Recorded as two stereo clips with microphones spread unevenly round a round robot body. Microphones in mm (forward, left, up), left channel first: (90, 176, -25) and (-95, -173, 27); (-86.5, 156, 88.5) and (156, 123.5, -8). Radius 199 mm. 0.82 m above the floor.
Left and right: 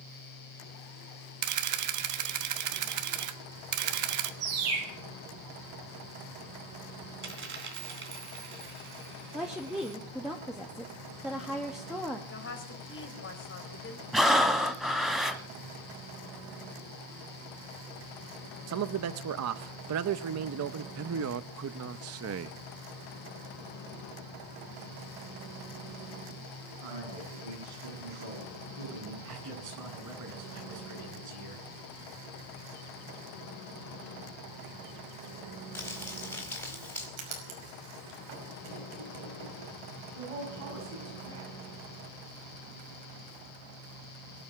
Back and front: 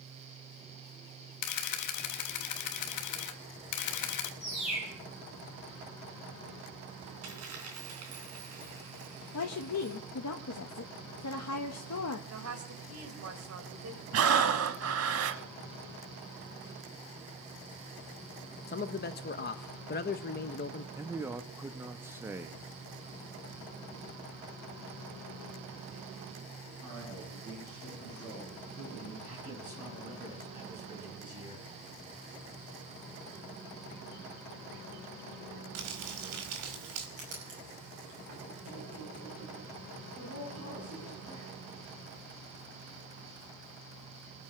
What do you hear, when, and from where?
1.4 s a camera shutter: 165° right, 1.2 m
4.4 s a bird: 90° right, 6 m
7.2 s a dropped coin: 55° right, 3.5 m
9.3 s a woman speaking: 150° left, 1.3 m
12.3 s a woman speaking: straight ahead, 4 m
14.1 s breathing: 40° right, 0.7 m
18.7 s a man speaking: 130° right, 0.6 m
21.0 s a man speaking: 65° right, 0.6 m
26.8 s a man speaking: 110° right, 7.5 m
29.2 s a man speaking: 70° right, 9 m
35.8 s crumpling: 25° right, 4.5 m
37.2 s writing: 70° right, 5.5 m
40.2 s a woman speaking: 115° right, 8 m